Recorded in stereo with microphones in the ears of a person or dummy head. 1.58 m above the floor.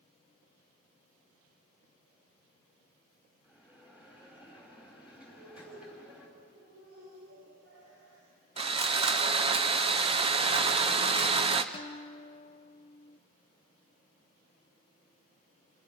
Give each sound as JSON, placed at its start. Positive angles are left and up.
{"t": 3.4, "sound": "a bell", "side_deg": -10, "distance_m": 4.5}
{"t": 5.3, "sound": "laughter", "side_deg": -80, "distance_m": 9.0}
{"t": 8.6, "sound": "sawing", "side_deg": -35, "distance_m": 0.7}
{"t": 11.7, "sound": "a guitar", "side_deg": 35, "distance_m": 0.6}